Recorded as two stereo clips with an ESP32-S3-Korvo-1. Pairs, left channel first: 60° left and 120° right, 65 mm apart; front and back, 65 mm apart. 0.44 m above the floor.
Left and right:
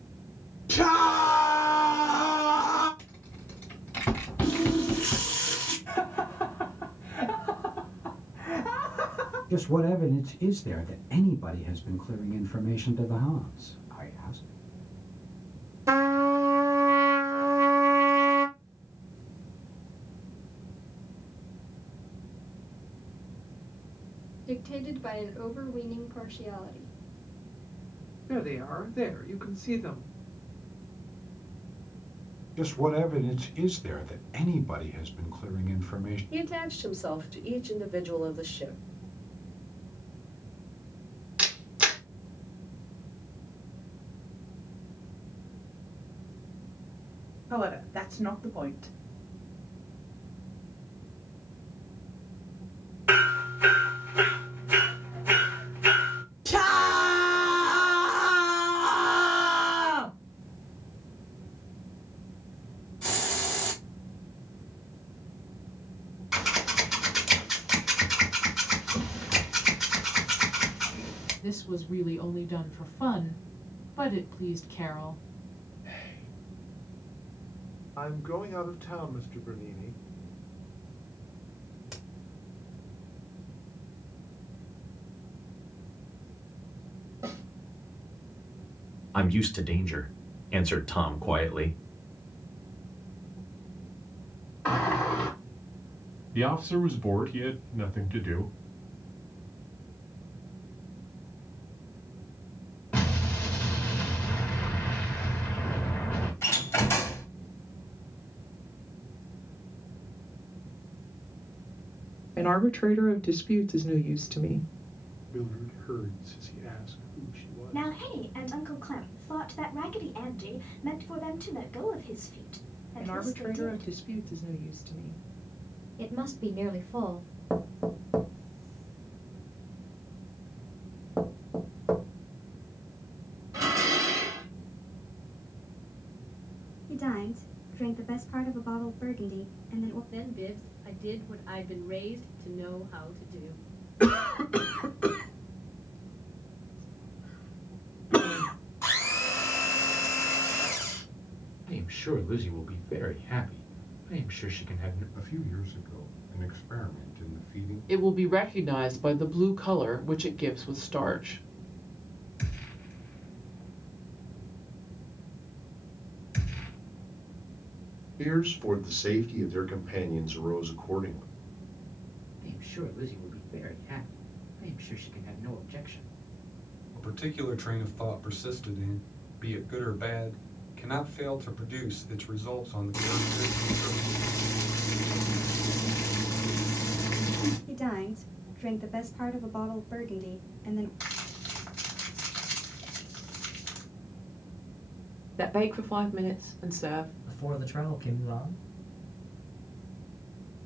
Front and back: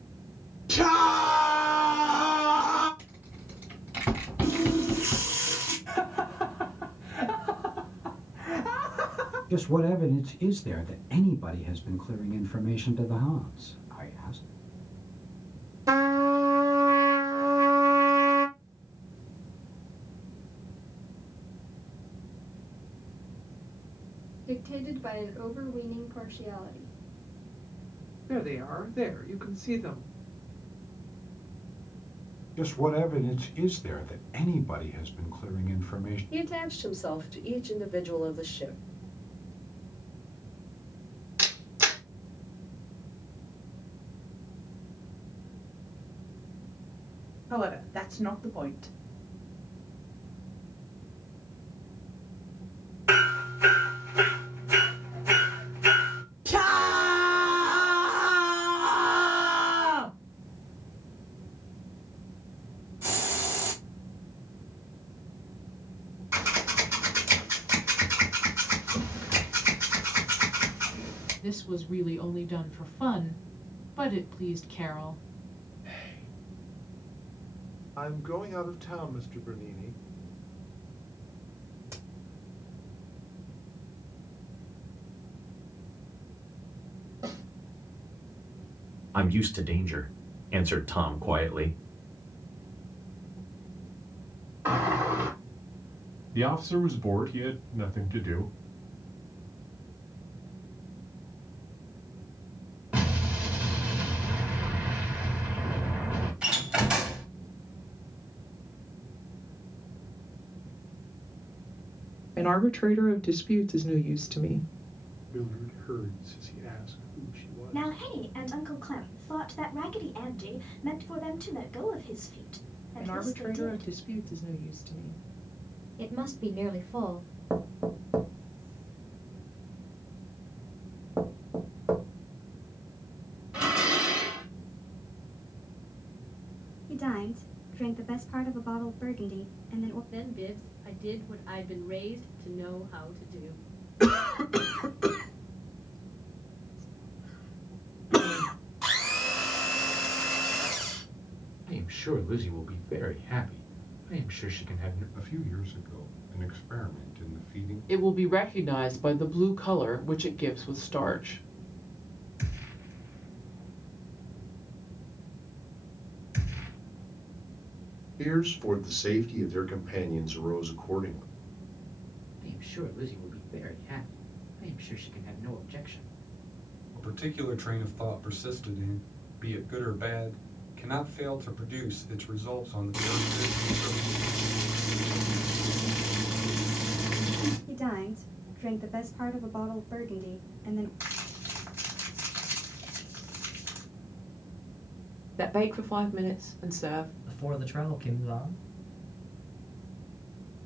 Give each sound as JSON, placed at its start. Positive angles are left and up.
{"t": 0.7, "sound": "a scream", "azimuth_deg": 110, "distance_m": 1.1}
{"t": 3.0, "sound": "a rattle", "azimuth_deg": 120, "distance_m": 2.5}
{"t": 4.4, "sound": "a running tap", "azimuth_deg": 130, "distance_m": 2.5}
{"t": 5.9, "sound": "laughter", "azimuth_deg": 90, "distance_m": 0.8}
{"t": 9.5, "sound": "a man speaking", "azimuth_deg": 70, "distance_m": 1.5}
{"t": 15.9, "sound": "a trumpet", "azimuth_deg": -155, "distance_m": 0.6}
{"t": 24.5, "sound": "a woman speaking", "azimuth_deg": 135, "distance_m": 1.8}
{"t": 28.3, "sound": "a woman speaking", "azimuth_deg": 125, "distance_m": 1.1}
{"t": 32.6, "sound": "a man speaking", "azimuth_deg": -50, "distance_m": 1.0}
{"t": 36.3, "sound": "a woman speaking", "azimuth_deg": -75, "distance_m": 1.1}
{"t": 41.4, "sound": "a camera shutter", "azimuth_deg": -175, "distance_m": 1.1}
{"t": 47.5, "sound": "a woman speaking", "azimuth_deg": -140, "distance_m": 1.4}
{"t": 53.1, "sound": "hammering", "azimuth_deg": -160, "distance_m": 1.4}
{"t": 56.5, "sound": "a scream", "azimuth_deg": 150, "distance_m": 0.8}
{"t": 63.0, "sound": "a hiss", "azimuth_deg": 135, "distance_m": 2.5}
{"t": 66.3, "sound": "scissors", "azimuth_deg": 155, "distance_m": 1.2}
{"t": 71.4, "sound": "a woman speaking", "azimuth_deg": 70, "distance_m": 1.3}
{"t": 75.8, "sound": "whispering", "azimuth_deg": 100, "distance_m": 1.7}
{"t": 78.0, "sound": "a man speaking", "azimuth_deg": 85, "distance_m": 1.0}
{"t": 81.9, "sound": "a crack", "azimuth_deg": 155, "distance_m": 1.8}
{"t": 87.2, "sound": "a snare drum", "azimuth_deg": -155, "distance_m": 1.2}
{"t": 89.1, "sound": "a man speaking", "azimuth_deg": 135, "distance_m": 1.0}
{"t": 94.7, "sound": "a sliding door", "azimuth_deg": 130, "distance_m": 2.0}
{"t": 96.3, "sound": "a man speaking", "azimuth_deg": 175, "distance_m": 1.6}
{"t": 102.9, "sound": "an explosion", "azimuth_deg": 125, "distance_m": 1.3}
{"t": 106.4, "sound": "a door slam", "azimuth_deg": 105, "distance_m": 1.3}
{"t": 112.4, "sound": "a woman speaking", "azimuth_deg": 40, "distance_m": 0.7}
{"t": 115.3, "sound": "a man speaking", "azimuth_deg": 145, "distance_m": 1.2}
{"t": 117.7, "sound": "a woman speaking", "azimuth_deg": 45, "distance_m": 1.4}
{"t": 123.0, "sound": "a woman speaking", "azimuth_deg": 25, "distance_m": 0.9}
{"t": 126.0, "sound": "a woman speaking", "azimuth_deg": -135, "distance_m": 1.0}
{"t": 127.5, "sound": "knocking", "azimuth_deg": 145, "distance_m": 0.7}
{"t": 133.5, "sound": "dishes clattering", "azimuth_deg": -105, "distance_m": 1.4}
{"t": 136.9, "sound": "a woman speaking", "azimuth_deg": 60, "distance_m": 1.4}
{"t": 140.1, "sound": "a woman speaking", "azimuth_deg": -135, "distance_m": 1.3}
{"t": 144.0, "sound": "a cough", "azimuth_deg": 75, "distance_m": 0.7}
{"t": 148.8, "sound": "a blender", "azimuth_deg": 85, "distance_m": 1.9}
{"t": 151.7, "sound": "a man speaking", "azimuth_deg": 120, "distance_m": 1.4}
{"t": 155.1, "sound": "a man speaking", "azimuth_deg": 90, "distance_m": 2.0}
{"t": 157.9, "sound": "a woman speaking", "azimuth_deg": -55, "distance_m": 0.9}
{"t": 162.4, "sound": "a gunshot", "azimuth_deg": 125, "distance_m": 2.5}
{"t": 168.2, "sound": "a man speaking", "azimuth_deg": -100, "distance_m": 1.6}
{"t": 172.4, "sound": "a man speaking", "azimuth_deg": -120, "distance_m": 1.6}
{"t": 176.9, "sound": "a man speaking", "azimuth_deg": 125, "distance_m": 2.5}
{"t": 182.9, "sound": "boiling", "azimuth_deg": 100, "distance_m": 1.4}
{"t": 187.7, "sound": "a woman speaking", "azimuth_deg": 145, "distance_m": 1.6}
{"t": 191.0, "sound": "crumpling", "azimuth_deg": 130, "distance_m": 2.5}
{"t": 195.4, "sound": "a woman speaking", "azimuth_deg": -155, "distance_m": 0.9}
{"t": 197.3, "sound": "a man speaking", "azimuth_deg": 85, "distance_m": 2.5}